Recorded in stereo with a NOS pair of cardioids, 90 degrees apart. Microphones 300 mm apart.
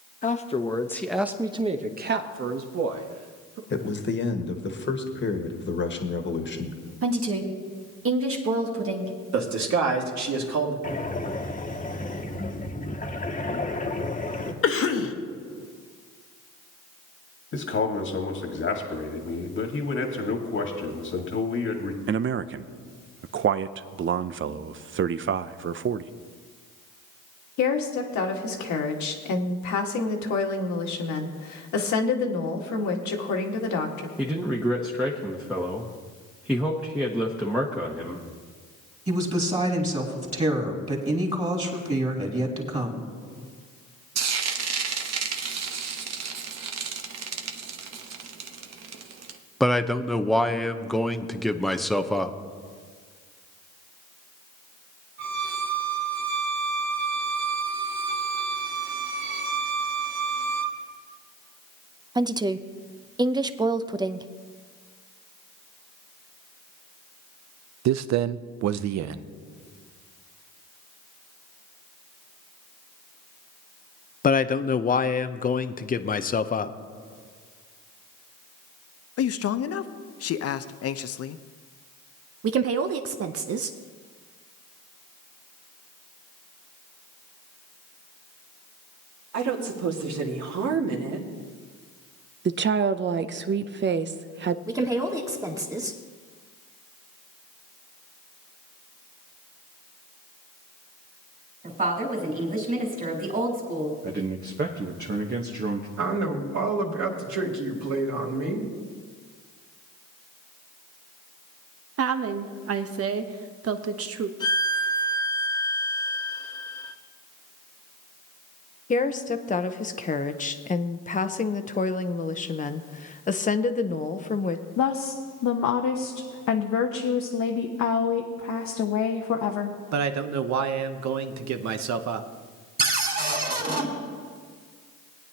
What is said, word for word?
Afterwards, he asked me to make a cap for his boy. It was the end of the first period of the Russian Revolution. twenty-two. English boiled pudding. Thus disguised, she is called... His calmness almost exasperated me, but he would answer no questions until we had... Re- An American, a quiet, blond fellow of thirty-five or forty. Pierre stepped out of his carriage and, passing the toiling militiamen, ascended the knoll from which, according to the doctor... He didn't regret striking the fellow. He hoped he had left a mark on him. He was beside himself with terror, but any cause for fear had yet to come. But I don't know why I am going to give myself up. twenty-two. English boiled pudding. This, then, was the end. But I don't know why I am going to give myself up. Are you strong enough? She asked anxiously. We can pay all the expenses. I don't suppose there's any harm in it. The childlike, sweet face had... We can pay all the expenses. Her father was an English minister of the old school. I didn't expect you to turn against your own... I know all about the trick you played on me. Having, I say, felt its truth. Pierre stepped out of his carriage and, passing the toiling militiamen, ascended the knoll from which... Thus the modest and virtuous Lady Aoi passed away forever. But I don't know why I am going to give myself up.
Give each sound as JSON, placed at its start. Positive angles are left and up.
{"t": 0.2, "sound": "a man speaking", "azimuth_deg": 25, "distance_m": 1.2}
{"t": 3.7, "sound": "a man speaking", "azimuth_deg": 40, "distance_m": 1.6}
{"t": 7.0, "sound": "a woman speaking", "azimuth_deg": -45, "distance_m": 1.7}
{"t": 9.3, "sound": "a man speaking", "azimuth_deg": -70, "distance_m": 2.5}
{"t": 10.8, "sound": "breathing", "azimuth_deg": 25, "distance_m": 1.4}
{"t": 14.6, "sound": "a cough", "azimuth_deg": 45, "distance_m": 1.3}
{"t": 17.5, "sound": "a man speaking", "azimuth_deg": 40, "distance_m": 1.7}
{"t": 22.1, "sound": "a man speaking", "azimuth_deg": -40, "distance_m": 0.6}
{"t": 27.6, "sound": "a woman speaking", "azimuth_deg": 70, "distance_m": 1.8}
{"t": 34.2, "sound": "a man speaking", "azimuth_deg": -5, "distance_m": 1.4}
{"t": 39.1, "sound": "a woman speaking", "azimuth_deg": -20, "distance_m": 3.0}
{"t": 44.1, "sound": "frying", "azimuth_deg": -60, "distance_m": 1.1}
{"t": 49.6, "sound": "a man speaking", "azimuth_deg": 0, "distance_m": 0.8}
{"t": 55.2, "sound": "a violin", "azimuth_deg": -40, "distance_m": 3.0}
{"t": 62.1, "sound": "a woman speaking", "azimuth_deg": -15, "distance_m": 0.6}
{"t": 67.8, "sound": "a man speaking", "azimuth_deg": -65, "distance_m": 0.6}
{"t": 74.2, "sound": "a man speaking", "azimuth_deg": 30, "distance_m": 0.6}
{"t": 79.2, "sound": "a man speaking", "azimuth_deg": 55, "distance_m": 0.7}
{"t": 82.4, "sound": "a woman speaking", "azimuth_deg": -50, "distance_m": 0.7}
{"t": 89.3, "sound": "a woman speaking", "azimuth_deg": -65, "distance_m": 2.0}
{"t": 92.5, "sound": "a woman speaking", "azimuth_deg": -40, "distance_m": 0.7}
{"t": 94.7, "sound": "a woman speaking", "azimuth_deg": -10, "distance_m": 1.8}
{"t": 101.6, "sound": "a woman speaking", "azimuth_deg": -30, "distance_m": 3.0}
{"t": 104.0, "sound": "a man speaking", "azimuth_deg": -35, "distance_m": 1.2}
{"t": 106.0, "sound": "a man speaking", "azimuth_deg": -65, "distance_m": 3.0}
{"t": 112.0, "sound": "a woman speaking", "azimuth_deg": -50, "distance_m": 1.1}
{"t": 114.4, "sound": "a violin", "azimuth_deg": 15, "distance_m": 1.0}
{"t": 118.9, "sound": "a woman speaking", "azimuth_deg": 25, "distance_m": 0.9}
{"t": 124.8, "sound": "a woman speaking", "azimuth_deg": 70, "distance_m": 1.1}
{"t": 129.9, "sound": "a man speaking", "azimuth_deg": -65, "distance_m": 0.9}
{"t": 132.8, "sound": "a cupboard door", "azimuth_deg": -30, "distance_m": 3.0}